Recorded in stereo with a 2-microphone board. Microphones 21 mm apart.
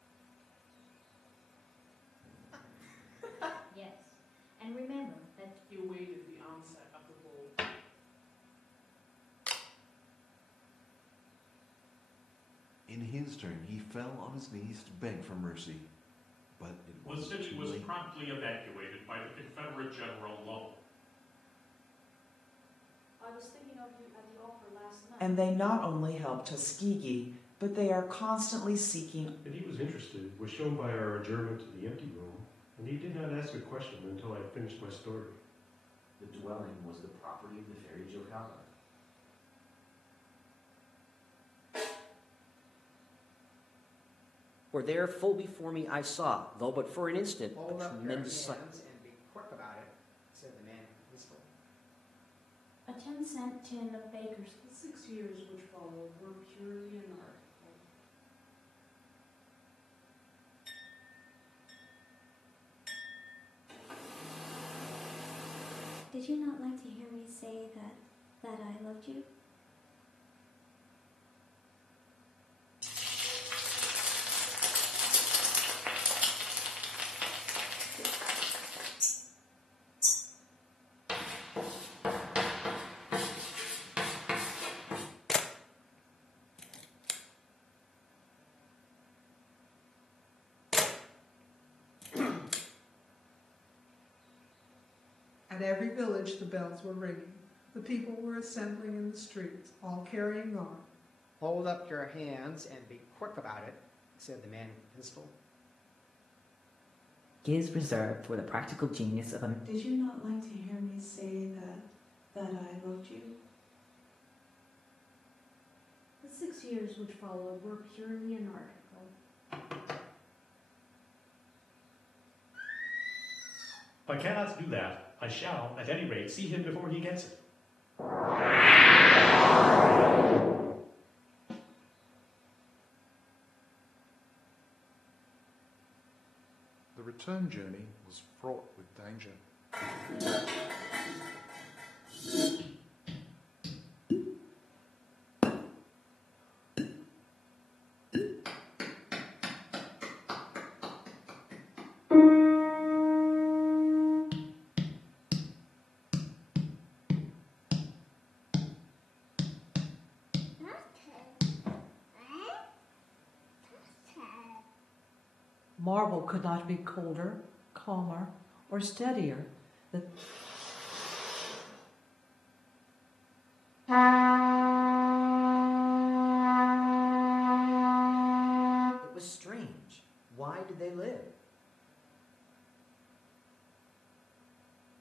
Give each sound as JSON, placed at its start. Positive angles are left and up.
{"t": 2.2, "sound": "laughter", "side_deg": -35, "distance_m": 0.9}
{"t": 3.7, "sound": "a woman speaking", "side_deg": -50, "distance_m": 1.9}
{"t": 5.7, "sound": "a woman speaking", "side_deg": -70, "distance_m": 4.5}
{"t": 7.6, "sound": "a cupboard door", "side_deg": 35, "distance_m": 1.0}
{"t": 9.5, "sound": "a camera shutter", "side_deg": 85, "distance_m": 0.6}
{"t": 12.9, "sound": "a man speaking", "side_deg": -10, "distance_m": 0.7}
{"t": 17.1, "sound": "a man speaking", "side_deg": -10, "distance_m": 3.5}
{"t": 23.2, "sound": "a woman speaking", "side_deg": -70, "distance_m": 4.5}
{"t": 25.2, "sound": "a woman speaking", "side_deg": 45, "distance_m": 1.0}
{"t": 29.4, "sound": "a man speaking", "side_deg": 10, "distance_m": 3.0}
{"t": 36.2, "sound": "a man speaking", "side_deg": -80, "distance_m": 3.0}
{"t": 41.8, "sound": "a snare drum", "side_deg": -50, "distance_m": 2.5}
{"t": 44.7, "sound": "a man speaking", "side_deg": -20, "distance_m": 0.5}
{"t": 47.5, "sound": "a man speaking", "side_deg": -75, "distance_m": 1.6}
{"t": 52.9, "sound": "a woman speaking", "side_deg": -80, "distance_m": 2.0}
{"t": 54.6, "sound": "a woman speaking", "side_deg": -25, "distance_m": 2.0}
{"t": 60.7, "sound": "a clink", "side_deg": -35, "distance_m": 1.7}
{"t": 63.7, "sound": "a hair dryer", "side_deg": -25, "distance_m": 1.0}
{"t": 66.1, "sound": "a woman speaking", "side_deg": 10, "distance_m": 0.9}
{"t": 72.8, "sound": "frying", "side_deg": -90, "distance_m": 1.1}
{"t": 79.0, "sound": "hammering", "side_deg": -75, "distance_m": 3.5}
{"t": 81.1, "sound": "writing", "side_deg": -75, "distance_m": 1.5}
{"t": 85.3, "sound": "a camera shutter", "side_deg": 30, "distance_m": 0.6}
{"t": 90.7, "sound": "a camera shutter", "side_deg": 0, "distance_m": 1.0}
{"t": 92.1, "sound": "a cough", "side_deg": 75, "distance_m": 1.0}
{"t": 95.5, "sound": "a woman speaking", "side_deg": -10, "distance_m": 1.2}
{"t": 101.4, "sound": "a man speaking", "side_deg": 35, "distance_m": 0.7}
{"t": 107.5, "sound": "a man speaking", "side_deg": -50, "distance_m": 0.5}
{"t": 109.7, "sound": "a woman speaking", "side_deg": 10, "distance_m": 2.0}
{"t": 116.2, "sound": "a woman speaking", "side_deg": 45, "distance_m": 1.0}
{"t": 119.5, "sound": "knocking", "side_deg": -10, "distance_m": 1.0}
{"t": 122.5, "sound": "singing", "side_deg": -80, "distance_m": 1.6}
{"t": 124.1, "sound": "a man speaking", "side_deg": 55, "distance_m": 1.4}
{"t": 128.0, "sound": "a whoosh", "side_deg": 25, "distance_m": 0.6}
{"t": 131.5, "sound": "a snare drum", "side_deg": 10, "distance_m": 0.7}
{"t": 137.0, "sound": "a man speaking", "side_deg": -75, "distance_m": 0.6}
{"t": 139.7, "sound": "dishes clattering", "side_deg": -5, "distance_m": 1.0}
{"t": 142.6, "sound": "tapping", "side_deg": -55, "distance_m": 3.5}
{"t": 144.1, "sound": "a pop", "side_deg": 65, "distance_m": 0.6}
{"t": 148.4, "sound": "a clap", "side_deg": -45, "distance_m": 2.0}
{"t": 152.1, "sound": "a piano", "side_deg": -70, "distance_m": 3.0}
{"t": 154.3, "sound": "tapping", "side_deg": -80, "distance_m": 0.7}
{"t": 160.6, "sound": "a child speaking", "side_deg": -30, "distance_m": 0.6}
{"t": 165.8, "sound": "a woman speaking", "side_deg": -60, "distance_m": 0.8}
{"t": 170.1, "sound": "a whoosh", "side_deg": -60, "distance_m": 2.5}
{"t": 173.9, "sound": "a trumpet", "side_deg": 15, "distance_m": 1.2}
{"t": 179.0, "sound": "a man speaking", "side_deg": 15, "distance_m": 0.9}